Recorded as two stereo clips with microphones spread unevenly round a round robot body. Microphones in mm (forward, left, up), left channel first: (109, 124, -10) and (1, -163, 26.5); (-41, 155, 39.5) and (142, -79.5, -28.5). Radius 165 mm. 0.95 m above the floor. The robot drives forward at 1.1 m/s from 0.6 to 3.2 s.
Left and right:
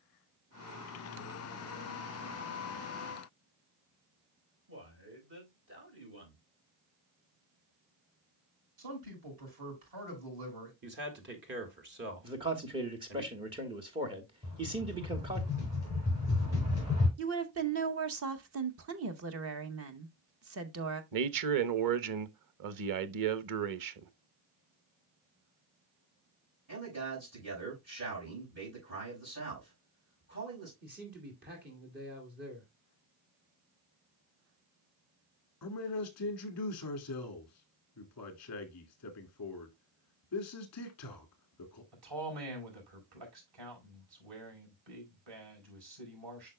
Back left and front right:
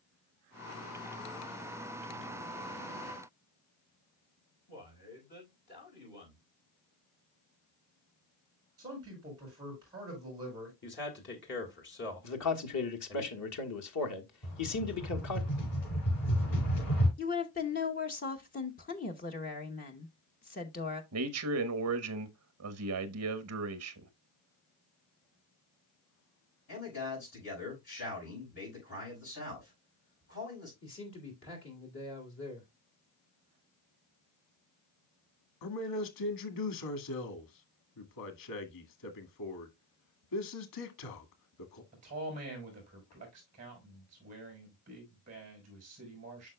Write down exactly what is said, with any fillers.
Why, the dowdy one. Some people prefer part of the liver. He's had to take care of herself. The concentrated expression he... returned to his forehead. He seemed to become con- You would have been no worse off than plenty of literary men, said Dora. Nature and origin of the idea of duration. And the gods together, shouting, made the cry of the south. Calling the... He seemed to be packing the day I was there. Permit us to introduce ourselves, replied Shaggy, stepping forward. This is TikTok. The co- a tall man with a perplexed countenance, wearing a big badge, was city marshal.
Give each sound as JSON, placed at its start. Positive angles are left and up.
{"t": 4.7, "sound": "a man speaking", "azimuth_deg": -170, "distance_m": 4.5}
{"t": 8.8, "sound": "a man speaking", "azimuth_deg": -130, "distance_m": 5.5}
{"t": 10.8, "sound": "a man speaking", "azimuth_deg": -170, "distance_m": 1.5}
{"t": 12.2, "sound": "a man speaking", "azimuth_deg": 170, "distance_m": 1.3}
{"t": 14.4, "sound": "a rattle", "azimuth_deg": 170, "distance_m": 4.5}
{"t": 17.2, "sound": "a woman speaking", "azimuth_deg": -165, "distance_m": 0.9}
{"t": 21.1, "sound": "a man speaking", "azimuth_deg": -90, "distance_m": 0.9}
{"t": 26.7, "sound": "a man speaking", "azimuth_deg": -170, "distance_m": 5.0}
{"t": 30.8, "sound": "a man speaking", "azimuth_deg": -175, "distance_m": 2.0}
{"t": 35.6, "sound": "a man speaking", "azimuth_deg": 110, "distance_m": 2.0}
{"t": 41.9, "sound": "a man speaking", "azimuth_deg": -120, "distance_m": 5.0}